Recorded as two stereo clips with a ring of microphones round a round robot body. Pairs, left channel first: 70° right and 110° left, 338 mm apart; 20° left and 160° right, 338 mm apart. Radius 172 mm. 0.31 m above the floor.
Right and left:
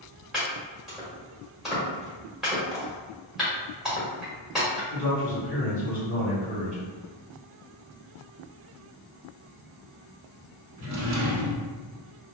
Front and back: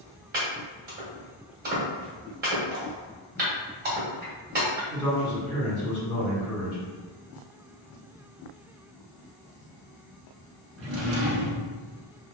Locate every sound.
0.3 s chopping: 160° right, 1.6 m
4.9 s a man speaking: 165° left, 2.0 m
10.8 s a drawer: 150° left, 0.9 m